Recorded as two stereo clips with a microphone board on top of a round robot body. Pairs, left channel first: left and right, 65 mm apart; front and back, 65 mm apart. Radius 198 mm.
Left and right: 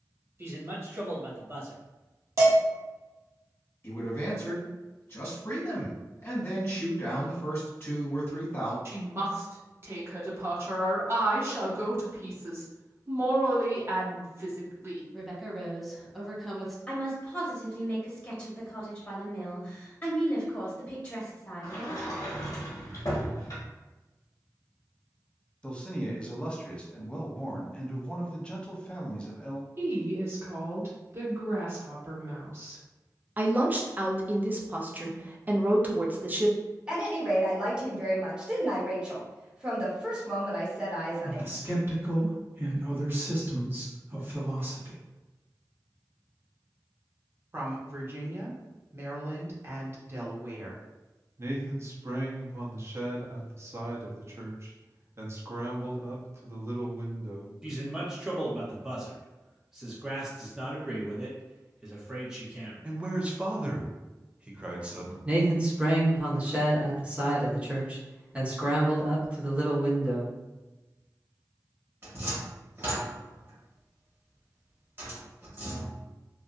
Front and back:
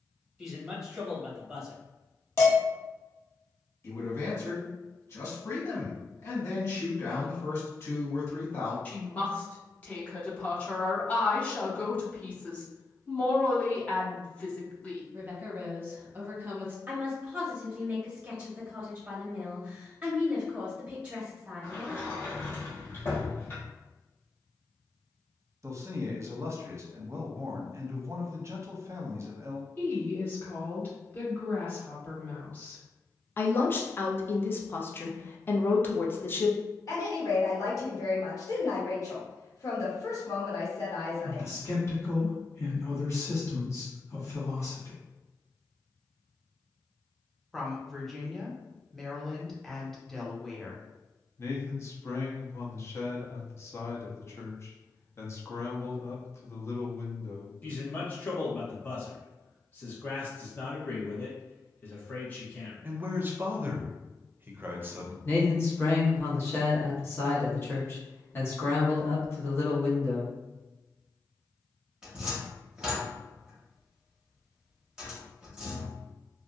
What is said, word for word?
She's in much trouble about the buzzer. He would have answered, "Just free them, and then shoot down the first two or three thousand." "She must take her departure, or I shall go to pieces, morally and physically." Rebecca rose, overcome with... I must positively make a sketch of the cottage by the mill. I mean, of course, the picturesque side of it. Dulcinea is illustrious and well-born, and of one of the gentle families of El... He is called the Grasshopper Mouse. I launched out in this posture and rowed towards the ship. At any rate, I liked him very much, didn't I, Rachel? From the first moment I set eyes on him. The skeptical in other systems of philosophy. From Virginia, Maryland, and Delaware. Nathan sprang upon the shed at the side of the church and scrambled up to the little window. She's in much trouble about the buzzer. Says Grass does not agree with it, is afraid she can't. "And where is father?" he cried suddenly. Nathan sprang upon the shed at the side of the church and scrambled up to the little window.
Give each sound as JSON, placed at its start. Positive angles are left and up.
{"t": 0.4, "sound": "a man speaking", "azimuth_deg": -100, "distance_m": 1.5}
{"t": 2.4, "sound": "dishes clattering", "azimuth_deg": -50, "distance_m": 1.2}
{"t": 3.8, "sound": "a man speaking", "azimuth_deg": 45, "distance_m": 1.6}
{"t": 8.8, "sound": "a woman speaking", "azimuth_deg": -60, "distance_m": 1.2}
{"t": 15.1, "sound": "a woman speaking", "azimuth_deg": 180, "distance_m": 1.1}
{"t": 16.9, "sound": "a woman speaking", "azimuth_deg": 140, "distance_m": 1.0}
{"t": 21.6, "sound": "a sliding door", "azimuth_deg": 55, "distance_m": 0.9}
{"t": 25.6, "sound": "a man speaking", "azimuth_deg": 160, "distance_m": 0.8}
{"t": 29.8, "sound": "a woman speaking", "azimuth_deg": -50, "distance_m": 1.6}
{"t": 33.4, "sound": "a woman speaking", "azimuth_deg": -40, "distance_m": 0.7}
{"t": 36.9, "sound": "a woman speaking", "azimuth_deg": -15, "distance_m": 1.2}
{"t": 41.2, "sound": "a man speaking", "azimuth_deg": -40, "distance_m": 1.8}
{"t": 47.5, "sound": "a woman speaking", "azimuth_deg": -85, "distance_m": 1.0}
{"t": 51.4, "sound": "a man speaking", "azimuth_deg": -45, "distance_m": 0.9}
{"t": 57.6, "sound": "a man speaking", "azimuth_deg": -20, "distance_m": 1.0}
{"t": 62.8, "sound": "a man speaking", "azimuth_deg": -150, "distance_m": 0.8}
{"t": 65.2, "sound": "a man speaking", "azimuth_deg": -25, "distance_m": 1.4}
{"t": 72.0, "sound": "a cupboard door", "azimuth_deg": -105, "distance_m": 1.2}